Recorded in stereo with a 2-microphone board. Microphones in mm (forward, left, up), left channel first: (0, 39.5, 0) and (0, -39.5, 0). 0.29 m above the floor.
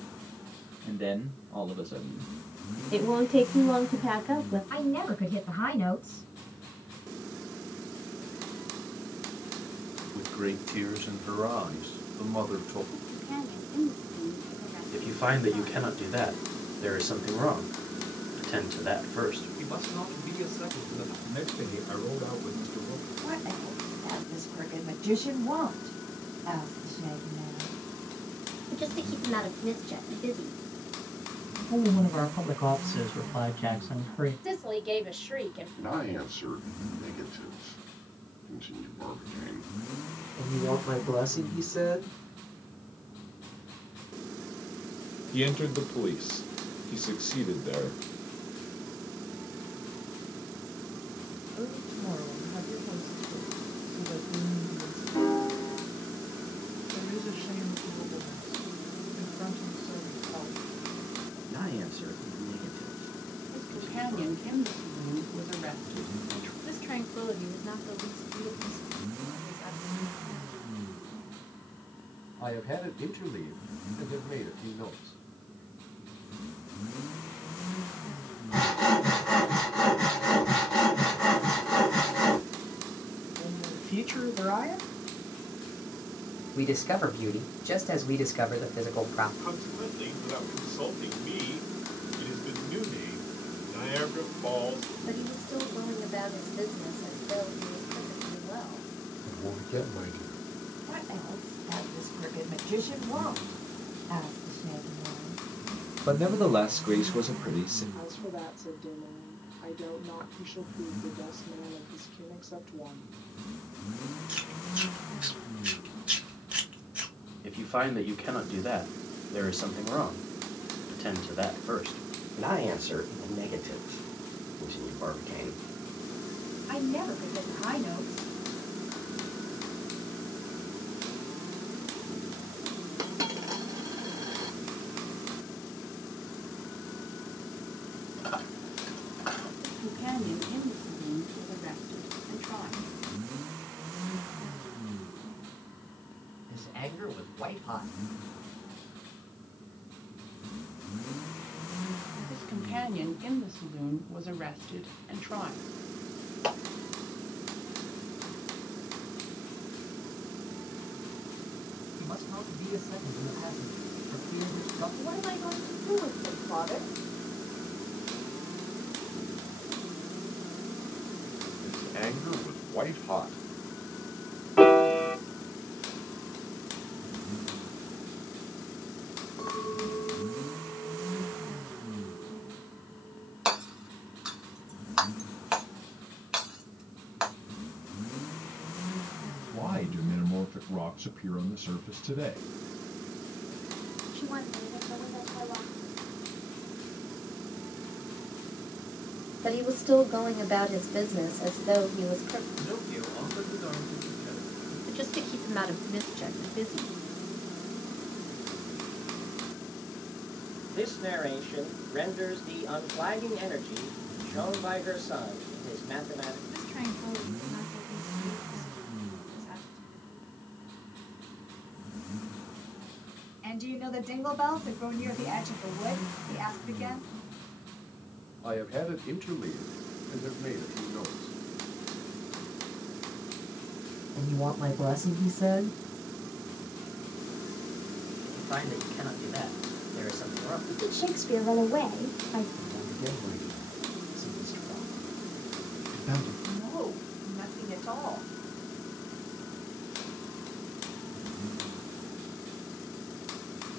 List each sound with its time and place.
0.8 s a man speaking: 20° right (ahead or behind), 2 m
2.9 s a woman speaking: 5° right (ahead or behind), 1.3 m
4.7 s a woman speaking: 25° left (ahead or behind), 3 m
10.1 s a man speaking: 30° right (ahead or behind), 1.1 m
12.9 s a woman speaking: 20° right (ahead or behind), 1.6 m
14.9 s a man speaking: 10° right (ahead or behind), 1.8 m
19.6 s a man speaking: 25° left (ahead or behind), 2.5 m
21.2 s a man speaking: 10° left (ahead or behind), 2.5 m
23.2 s a woman speaking: 35° right (ahead or behind), 1.7 m
28.7 s a woman speaking: 5° left (ahead or behind), 1.2 m
31.7 s a man speaking: 25° left (ahead or behind), 2.5 m
34.4 s a woman speaking: 5° right (ahead or behind), 1.1 m
35.8 s a man speaking: 10° left (ahead or behind), 2.5 m
40.4 s a woman speaking: 20° left (ahead or behind), 2.5 m
45.3 s a man speaking: 15° left (ahead or behind), 0.9 m
51.5 s a woman speaking: 15° right (ahead or behind), 1.1 m
55.1 s a piano: 45° left (ahead or behind), 0.6 m
56.9 s a woman speaking: 10° right (ahead or behind), 1.6 m
61.5 s a man speaking: 25° right (ahead or behind), 2.5 m
63.5 s a woman speaking: 15° left (ahead or behind), 1.9 m
66.6 s a woman speaking: 30° left (ahead or behind), 1.0 m
72.4 s a man speaking: 45° left (ahead or behind), 1.6 m
78.5 s sawing: 10° left (ahead or behind), 3 m
83.4 s a man speaking: 5° right (ahead or behind), 1.6 m
86.5 s a man speaking: 40° left (ahead or behind), 1.6 m
89.4 s a man speaking: 15° left (ahead or behind), 2.5 m
95.1 s a woman speaking: 15° left (ahead or behind), 2 m
99.3 s a man speaking: 35° left (ahead or behind), 1.3 m
100.9 s a woman speaking: 25° right (ahead or behind), 1.8 m
106.1 s a man speaking: 15° right (ahead or behind), 0.9 m
108.0 s a woman speaking: centre (ahead or behind), 2.5 m
114.3 s chewing: 15° right (ahead or behind), 1.4 m
117.4 s a man speaking: 10° right (ahead or behind), 1.5 m
122.4 s a man speaking: 30° right (ahead or behind), 1.7 m
126.7 s a woman speaking: 5° right (ahead or behind), 2 m
133.0 s a dropped coin: 45° right (ahead or behind), 1.1 m
138.2 s a dropped coin: 15° left (ahead or behind), 1.5 m
139.6 s a woman speaking: 15° left (ahead or behind), 2 m
146.5 s a man speaking: 10° left (ahead or behind), 2.5 m
152.3 s a woman speaking: 15° right (ahead or behind), 1.2 m
156.4 s a clap: 10° right (ahead or behind), 2.5 m
162.0 s a man speaking: 30° right (ahead or behind), 1.7 m
165.0 s a woman speaking: 20° left (ahead or behind), 1.1 m
171.6 s a man speaking: 25° left (ahead or behind), 0.9 m
174.6 s a piano: 10° left (ahead or behind), 0.5 m
179.4 s a clink: 55° left (ahead or behind), 0.9 m
183.4 s hammering: 10° right (ahead or behind), 1.2 m
189.5 s a man speaking: 30° right (ahead or behind), 1.8 m
194.1 s a woman speaking: 5° right (ahead or behind), 3 m
199.4 s a woman speaking: 25° right (ahead or behind), 1.4 m
202.6 s a man speaking: 20° left (ahead or behind), 1.0 m
204.9 s a woman speaking: 10° left (ahead or behind), 0.9 m
210.7 s a man speaking: centre (ahead or behind), 1.6 m
216.5 s a woman speaking: 5° right (ahead or behind), 2.0 m
223.4 s a woman speaking: centre (ahead or behind), 2.5 m
228.4 s a man speaking: 5° left (ahead or behind), 1.1 m
234.2 s a woman speaking: 25° right (ahead or behind), 2 m
238.2 s a man speaking: 10° right (ahead or behind), 1.9 m
240.7 s a woman speaking: 30° left (ahead or behind), 2 m
242.6 s a man speaking: 35° right (ahead or behind), 1.8 m
246.4 s a woman speaking: 15° left (ahead or behind), 1.7 m